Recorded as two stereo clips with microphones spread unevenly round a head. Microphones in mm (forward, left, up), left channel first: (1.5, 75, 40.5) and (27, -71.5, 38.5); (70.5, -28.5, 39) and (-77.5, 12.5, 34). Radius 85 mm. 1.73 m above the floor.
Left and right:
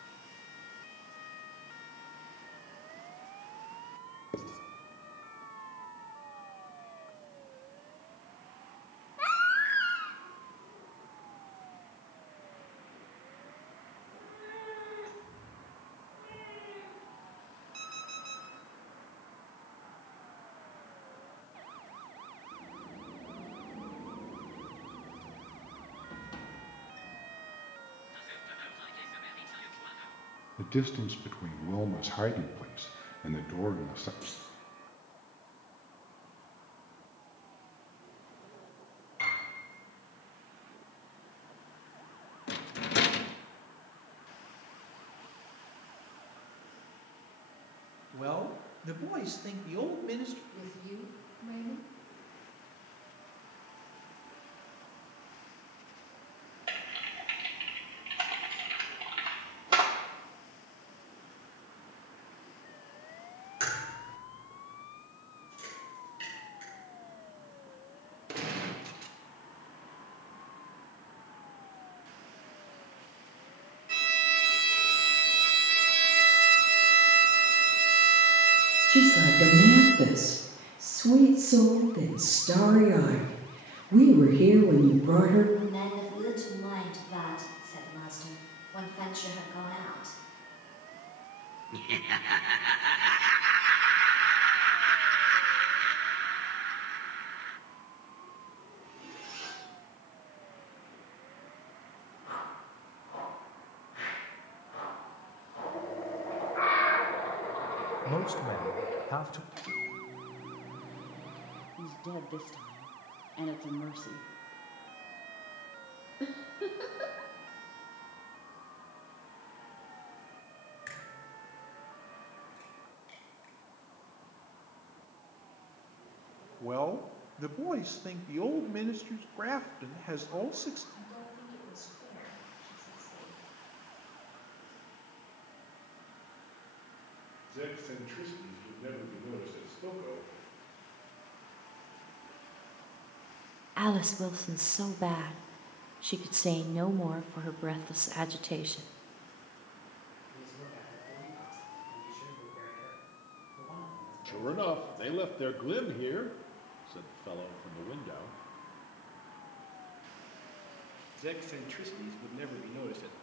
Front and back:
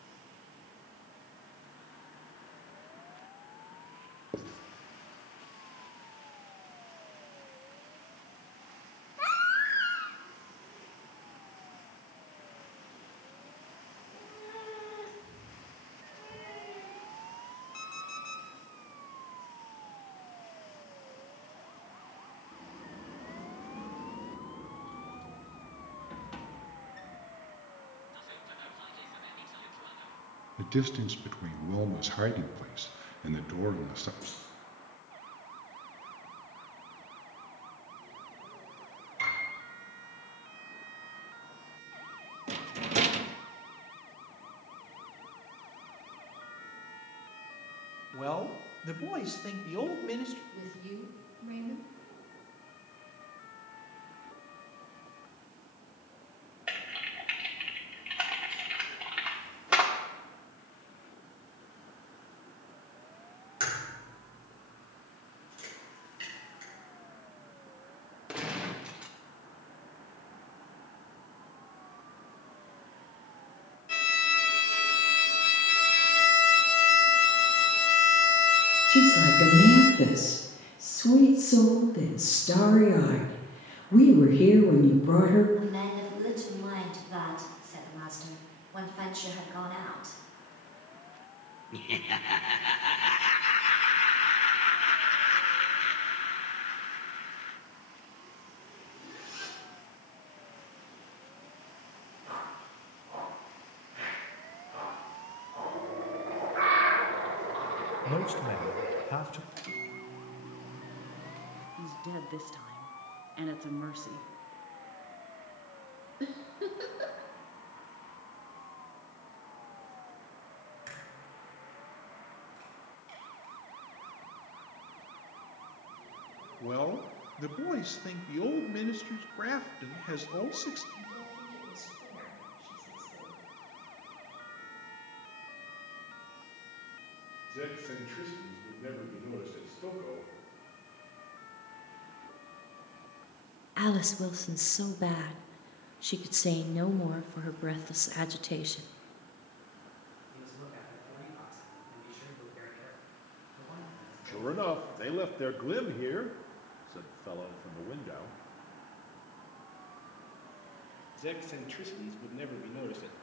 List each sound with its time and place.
4.3 s writing: 105° left, 0.7 m
9.2 s a baby crying: 35° left, 0.7 m
14.0 s a cat meowing: 65° right, 2 m
17.7 s an alarm clock: 45° right, 3 m
22.5 s a sliding door: 65° left, 1.2 m
28.1 s whispering: 100° left, 0.9 m
30.6 s a man speaking: straight behind, 0.9 m
34.2 s a clunk: 5° right, 1.3 m
39.2 s a piano: 175° left, 9 m
42.5 s a rattle: 115° left, 0.7 m
48.1 s a man speaking: 100° right, 1.5 m
50.5 s a woman speaking: 150° right, 2.5 m
56.7 s typing on a keyboard: 115° right, 1.4 m
63.6 s a crack: 135° right, 6 m
68.3 s a gunshot: 110° right, 1.4 m
73.9 s a violin: 60° right, 4 m
78.9 s a woman speaking: 60° right, 2.5 m
85.5 s a woman speaking: 160° left, 6.5 m
91.7 s laughter: 65° right, 0.7 m
98.7 s a zipper: 130° right, 6.5 m
102.2 s a whoosh: 110° left, 6.5 m
105.6 s a bird: 175° left, 1.9 m
108.0 s a man speaking: 35° left, 1.0 m
109.5 s a microwave: 165° right, 1.1 m
111.8 s a woman speaking: 160° left, 1.0 m
116.2 s a giggle: straight behind, 1.6 m
120.9 s a crack: 120° left, 6 m
126.6 s a man speaking: 5° right, 0.8 m
130.9 s a woman speaking: 155° left, 7.5 m
137.5 s a man speaking: 100° right, 6.5 m
143.8 s a woman speaking: straight ahead, 0.7 m
150.3 s a man speaking: 170° left, 7 m
154.2 s a man speaking: 50° left, 0.9 m
161.2 s a man speaking: 65° right, 1.9 m